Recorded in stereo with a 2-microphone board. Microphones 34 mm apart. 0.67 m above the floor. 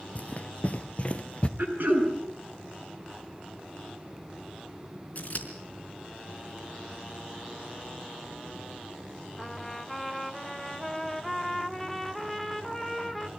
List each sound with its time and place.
0.1 s running footsteps: 45° left (ahead or behind), 0.8 m; by 1.5 s 35° left (ahead or behind), 1.3 m
1.6 s throat clearing: 55° right (ahead or behind), 6 m
5.2 s scissors: 40° left (ahead or behind), 4.5 m
9.4 s a trumpet: 5° left (ahead or behind), 1.5 m